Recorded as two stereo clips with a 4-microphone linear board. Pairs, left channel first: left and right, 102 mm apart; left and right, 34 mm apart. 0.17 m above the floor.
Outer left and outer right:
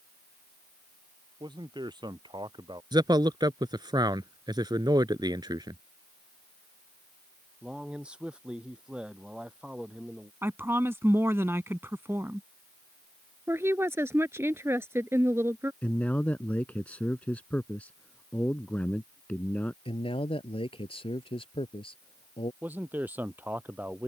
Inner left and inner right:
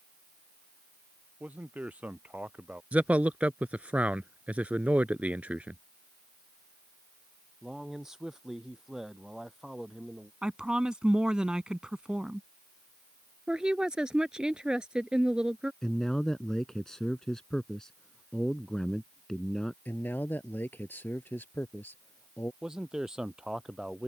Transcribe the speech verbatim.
Wasn't there some talk about Zeppa looked up with a frown, as if annoyed at the intrusion. Long and swiftly he fled, while I followed him in the... I promised more than I could perform. For he was as much interested in the little girl. And now that lake had served his purpose, old Grammont did not... And now that lake had served his purpose, old... Wasn't there some talk about...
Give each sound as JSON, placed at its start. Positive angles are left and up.
{"t": 1.4, "sound": "a man speaking", "side_deg": -45}
{"t": 2.9, "sound": "a man speaking", "side_deg": -45}
{"t": 7.6, "sound": "a man speaking", "side_deg": -10}
{"t": 10.4, "sound": "a woman speaking", "side_deg": -25}
{"t": 13.5, "sound": "a woman speaking", "side_deg": -25}
{"t": 15.8, "sound": "a man speaking", "side_deg": 15}
{"t": 19.9, "sound": "a man speaking", "side_deg": 65}
{"t": 22.6, "sound": "a man speaking", "side_deg": -20}